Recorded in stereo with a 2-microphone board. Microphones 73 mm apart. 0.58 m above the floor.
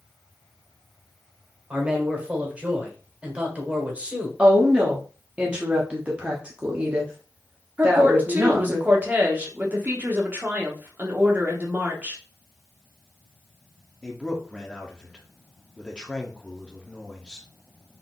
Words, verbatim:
Our men were full of joy and thought the war would soon. Oh no, interrupted the practical Edith. Her that court, was too, not was a cortege with the features of a triumph, an order and a march. A brook ran out of it, with a tranquil little noise.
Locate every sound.
1.7 s a man speaking: 15° right (ahead or behind), 1.8 m
4.4 s a woman speaking: 15° right (ahead or behind), 1.1 m
7.8 s a woman speaking: 25° right (ahead or behind), 1.3 m
14.0 s a man speaking: 10° left (ahead or behind), 1.1 m